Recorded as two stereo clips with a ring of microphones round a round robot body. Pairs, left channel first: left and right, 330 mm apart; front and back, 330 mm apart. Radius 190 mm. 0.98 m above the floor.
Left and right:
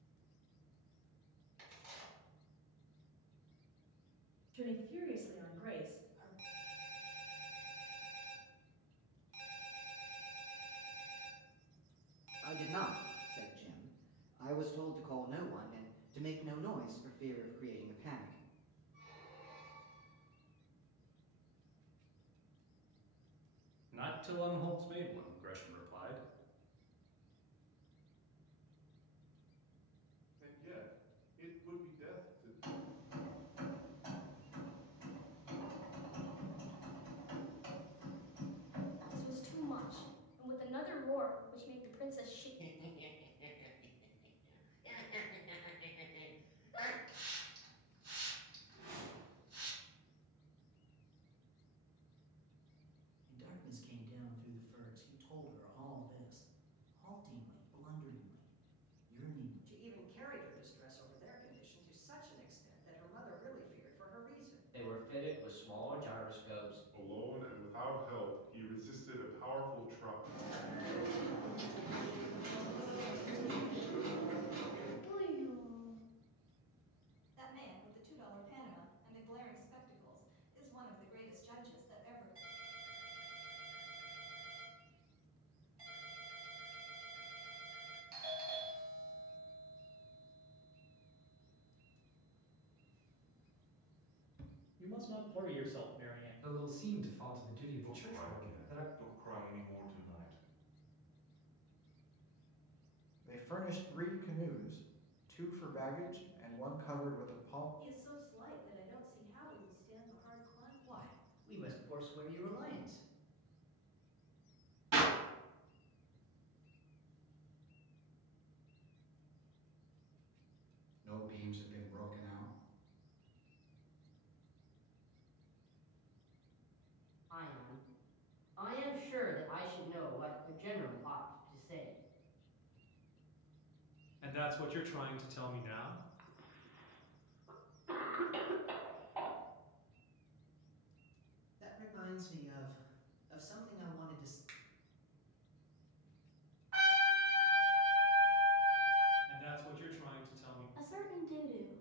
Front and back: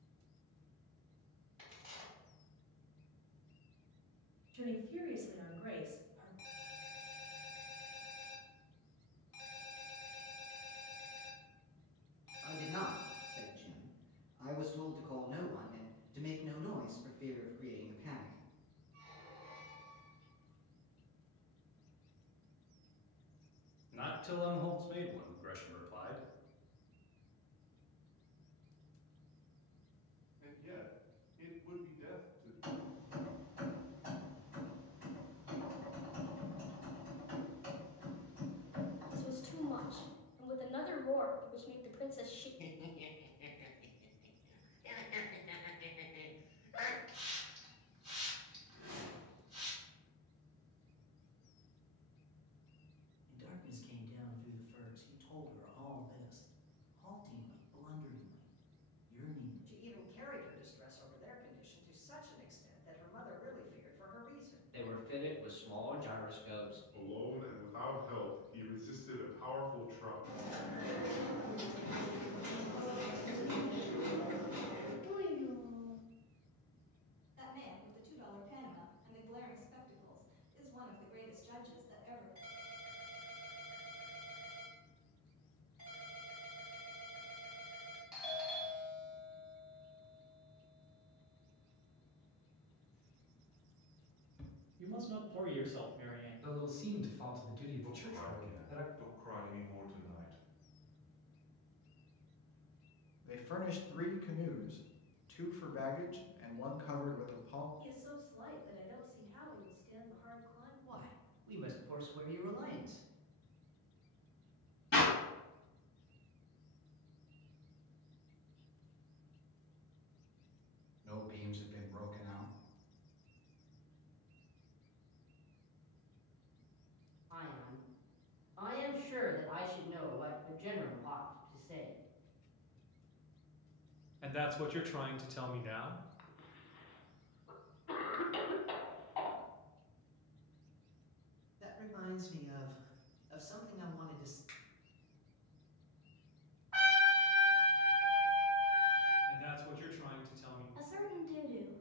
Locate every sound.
1.6 s a crack: 105° right, 1.8 m
4.5 s a woman speaking: 145° right, 1.0 m
6.4 s a ringtone: 40° right, 0.8 m
12.4 s a man speaking: 115° right, 1.2 m
18.9 s a squeak: 165° right, 0.9 m
23.9 s a man speaking: 45° right, 0.7 m
30.4 s a man speaking: 65° right, 1.2 m
32.6 s keys jangling: 110° right, 1.8 m
39.1 s a woman speaking: 75° left, 0.7 m
42.6 s laughter: 15° left, 0.7 m
47.1 s a hiss: 105° right, 1.8 m
48.7 s a whoosh: 130° right, 1.3 m
53.3 s a man speaking: 45° right, 0.9 m
59.7 s a man speaking: 60° right, 1.2 m
64.7 s a man speaking: 170° right, 1.5 m
66.9 s a man speaking: 45° right, 1.6 m
70.2 s chewing: 140° right, 1.6 m
75.0 s a child speaking: 65° left, 0.6 m
77.4 s a woman speaking: 115° right, 1.9 m
82.3 s a ringtone: 115° right, 1.7 m
88.1 s a doorbell: 90° right, 0.6 m
94.8 s a man speaking: 170° right, 1.0 m
96.4 s a man speaking: 105° right, 1.8 m
97.8 s a man speaking: 45° right, 1.3 m
103.2 s a man speaking: 15° left, 0.6 m
107.8 s a woman speaking: 140° right, 1.3 m
110.8 s a man speaking: straight behind, 0.7 m
114.9 s a clap: 60° right, 1.4 m
121.0 s a man speaking: 80° right, 1.2 m
127.3 s a man speaking: 110° right, 1.9 m
134.2 s a man speaking: 90° left, 0.6 m
136.2 s a cough: 5° right, 0.7 m
141.6 s a man speaking: 135° right, 0.8 m
144.5 s a finger snap: 45° right, 0.7 m
146.7 s a trumpet: 100° right, 1.5 m
149.3 s a man speaking: 35° left, 0.9 m
150.8 s a woman speaking: 150° right, 1.0 m